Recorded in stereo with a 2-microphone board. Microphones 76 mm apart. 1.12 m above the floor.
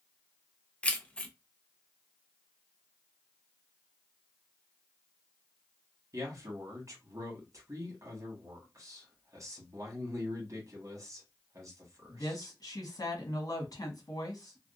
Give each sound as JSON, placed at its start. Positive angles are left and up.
{"t": 0.8, "sound": "keys jangling", "side_deg": 15, "distance_m": 0.5}
{"t": 6.1, "sound": "a man speaking", "side_deg": -45, "distance_m": 1.3}
{"t": 12.1, "sound": "a woman speaking", "side_deg": 55, "distance_m": 1.5}